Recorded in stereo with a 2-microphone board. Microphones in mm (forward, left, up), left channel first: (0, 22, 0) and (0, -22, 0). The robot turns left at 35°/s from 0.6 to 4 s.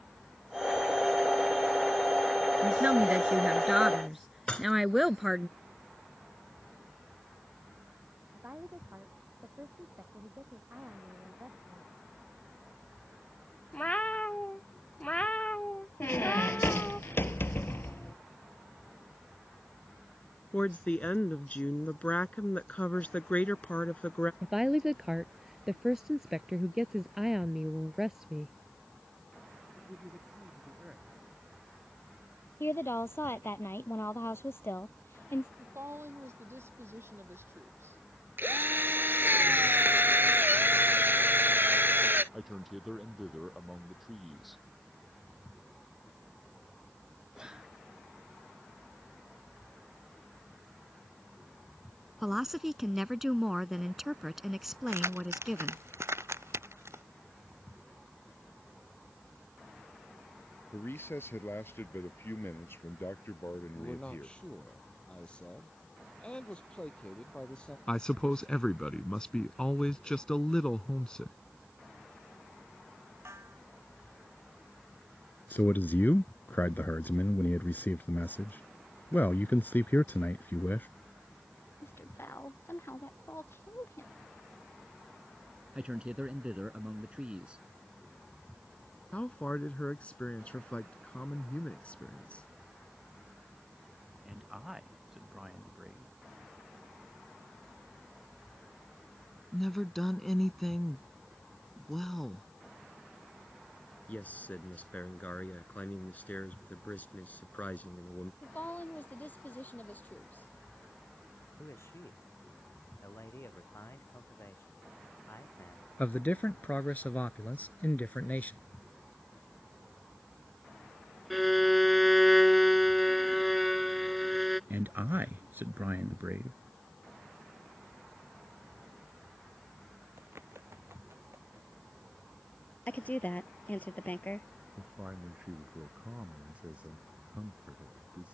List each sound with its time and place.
2.6 s a woman speaking: 125° right; by 5.5 s 175° right
4.5 s dishes clattering: 25° left (ahead or behind)
8.3 s a woman speaking: 40° right (ahead or behind)
13.7 s a cat meowing: 30° left (ahead or behind)
16.0 s a squeak: 55° left (ahead or behind)
20.5 s a woman speaking: 35° left (ahead or behind)
24.4 s a woman speaking: 10° right (ahead or behind)
29.8 s a man speaking: 10° right (ahead or behind)
32.6 s a woman speaking: 65° left (ahead or behind)
35.6 s a woman speaking: 70° right (ahead or behind)
38.4 s a drill: 50° right (ahead or behind)
42.3 s a man speaking: 5° right (ahead or behind)
47.3 s whispering: 15° right (ahead or behind)
52.2 s a woman speaking: 10° right (ahead or behind)
54.9 s keys jangling: 75° right (ahead or behind)
60.7 s a man speaking: 60° left (ahead or behind)
63.8 s a man speaking: 25° left (ahead or behind)
67.9 s a man speaking: 20° left (ahead or behind)
73.2 s a snare drum: 80° right
75.5 s a man speaking: 45° left (ahead or behind)
81.8 s a woman speaking: 65° left (ahead or behind)
85.8 s a man speaking: 25° right (ahead or behind)
89.1 s a man speaking: 30° left (ahead or behind)
94.2 s a man speaking: 10° right (ahead or behind)
99.5 s a woman speaking: 5° left (ahead or behind)
104.1 s a man speaking: 40° left (ahead or behind)
108.4 s a woman speaking: 40° left (ahead or behind)
111.6 s a man speaking: 75° left (ahead or behind)
116.0 s a man speaking: 40° left (ahead or behind)
121.3 s a violin: centre (ahead or behind)
124.7 s a man speaking: 50° right (ahead or behind)
130.2 s a bird: 75° right (ahead or behind)
132.9 s a woman speaking: 40° left (ahead or behind)
134.8 s a man speaking: 30° right (ahead or behind)